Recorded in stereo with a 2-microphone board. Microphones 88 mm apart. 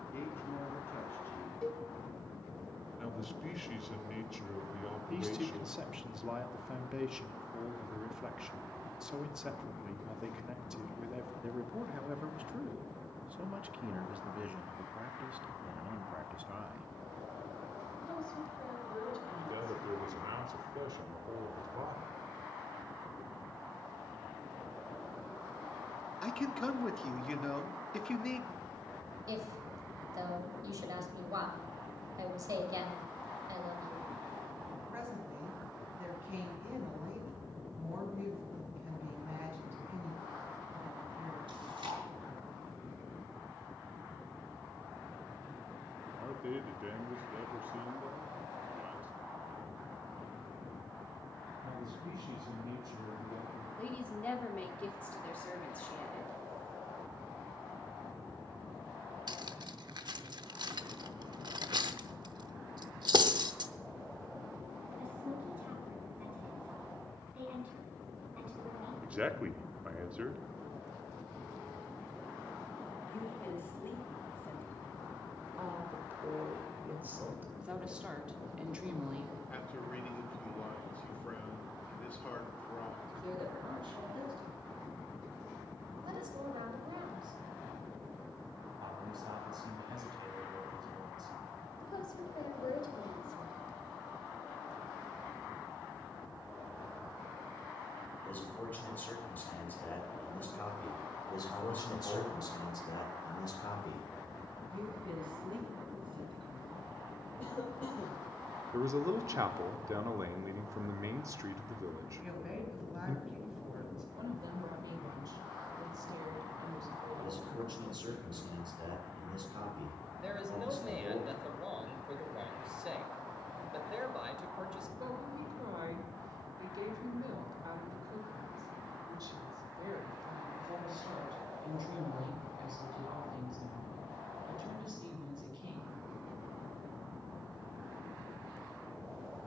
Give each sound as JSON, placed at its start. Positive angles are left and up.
{"t": 0.1, "sound": "a man speaking", "side_deg": 30, "distance_m": 1.4}
{"t": 1.6, "sound": "a cowbell", "side_deg": 5, "distance_m": 1.8}
{"t": 3.0, "sound": "a man speaking", "side_deg": 0, "distance_m": 1.4}
{"t": 5.1, "sound": "a man speaking", "side_deg": -10, "distance_m": 0.8}
{"t": 11.4, "sound": "a man speaking", "side_deg": -15, "distance_m": 0.6}
{"t": 17.9, "sound": "a woman speaking", "side_deg": 10, "distance_m": 3.5}
{"t": 19.3, "sound": "a man speaking", "side_deg": -60, "distance_m": 1.6}
{"t": 26.2, "sound": "a man speaking", "side_deg": 5, "distance_m": 0.9}
{"t": 29.3, "sound": "a woman speaking", "side_deg": -45, "distance_m": 2.5}
{"t": 34.9, "sound": "a woman speaking", "side_deg": -25, "distance_m": 5.0}
{"t": 41.5, "sound": "chewing", "side_deg": -80, "distance_m": 6.5}
{"t": 46.2, "sound": "a man speaking", "side_deg": -20, "distance_m": 0.7}
{"t": 51.6, "sound": "a man speaking", "side_deg": -50, "distance_m": 3.5}
{"t": 53.8, "sound": "a woman speaking", "side_deg": 20, "distance_m": 1.1}
{"t": 59.3, "sound": "cutlery clinking", "side_deg": -60, "distance_m": 0.6}
{"t": 65.0, "sound": "a woman speaking", "side_deg": -20, "distance_m": 5.0}
{"t": 69.0, "sound": "a man speaking", "side_deg": -15, "distance_m": 0.7}
{"t": 73.1, "sound": "a woman speaking", "side_deg": 25, "distance_m": 3.0}
{"t": 75.6, "sound": "a woman speaking", "side_deg": -25, "distance_m": 2.0}
{"t": 77.6, "sound": "a woman speaking", "side_deg": -15, "distance_m": 1.5}
{"t": 79.5, "sound": "a man speaking", "side_deg": 15, "distance_m": 1.8}
{"t": 83.1, "sound": "a man speaking", "side_deg": -80, "distance_m": 6.5}
{"t": 86.0, "sound": "a woman speaking", "side_deg": -65, "distance_m": 3.0}
{"t": 88.8, "sound": "a man speaking", "side_deg": -60, "distance_m": 4.0}
{"t": 91.8, "sound": "a woman speaking", "side_deg": 60, "distance_m": 2.5}
{"t": 98.2, "sound": "a man speaking", "side_deg": 20, "distance_m": 3.0}
{"t": 101.2, "sound": "a man speaking", "side_deg": 55, "distance_m": 2.0}
{"t": 104.7, "sound": "a woman speaking", "side_deg": -75, "distance_m": 4.5}
{"t": 107.4, "sound": "a cough", "side_deg": 20, "distance_m": 2.0}
{"t": 108.7, "sound": "a man speaking", "side_deg": -40, "distance_m": 0.9}
{"t": 112.2, "sound": "a woman speaking", "side_deg": -5, "distance_m": 4.0}
{"t": 114.2, "sound": "a woman speaking", "side_deg": -55, "distance_m": 2.5}
{"t": 117.2, "sound": "a man speaking", "side_deg": -65, "distance_m": 5.5}
{"t": 120.2, "sound": "a man speaking", "side_deg": -10, "distance_m": 1.9}
{"t": 125.0, "sound": "a woman speaking", "side_deg": -55, "distance_m": 2.5}
{"t": 130.6, "sound": "a woman speaking", "side_deg": -65, "distance_m": 5.5}